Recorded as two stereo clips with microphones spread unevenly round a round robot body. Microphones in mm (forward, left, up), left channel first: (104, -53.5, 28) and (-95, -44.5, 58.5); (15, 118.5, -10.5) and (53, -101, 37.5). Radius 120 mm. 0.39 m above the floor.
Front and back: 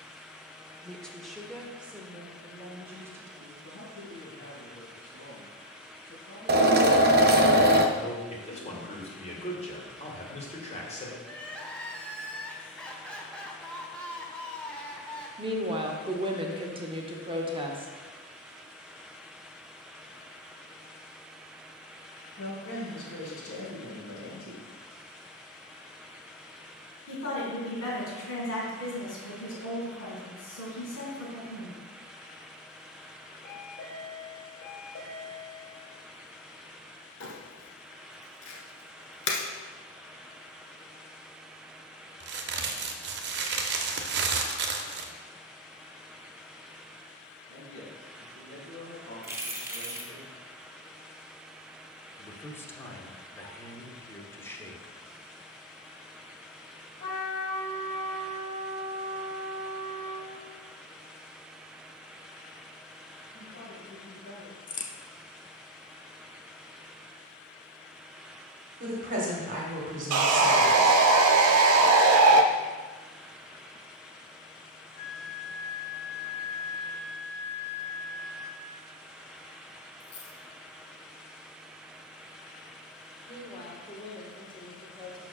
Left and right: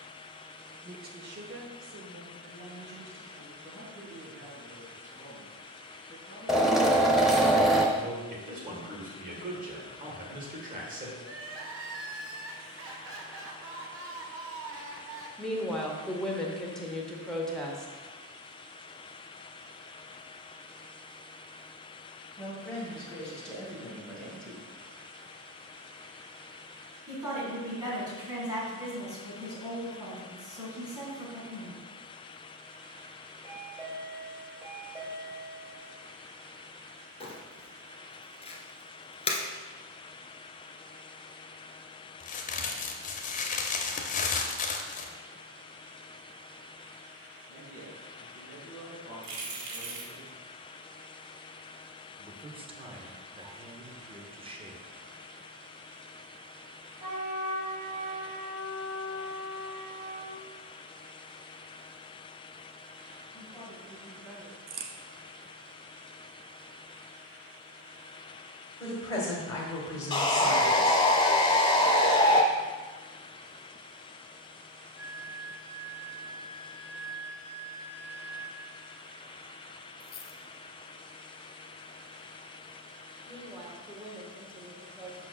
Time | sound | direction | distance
0.8 | a woman speaking | 55° right | 1.0 m
3.6 | a man speaking | 5° left | 3.5 m
6.5 | a drill | 175° left | 0.7 m
8.0 | a man speaking | 30° right | 1.9 m
11.2 | crying | 80° right | 1.1 m
15.4 | a woman speaking | 140° left | 0.9 m
22.4 | a man speaking | 20° left | 2.5 m
27.1 | a woman speaking | 5° right | 3.5 m
33.4 | a chime | straight ahead | 2 m
37.2 | crumpling | 30° left | 1.2 m
42.2 | a crack | 145° left | 0.7 m
47.5 | a man speaking | 35° right | 3 m
49.2 | keys jangling | 105° right | 2 m
52.2 | a man speaking | 20° right | 1.0 m
57.0 | a trumpet | 25° right | 3 m
63.3 | a woman speaking | 20° left | 2.5 m
64.7 | a crack | 55° right | 0.9 m
68.8 | a woman speaking | 150° left | 1.3 m
70.1 | sawing | 175° left | 0.7 m
75.0 | a flute | straight ahead | 2 m
80.0 | a dropped coin | 50° left | 1.0 m
83.2 | a woman speaking | 10° right | 1.4 m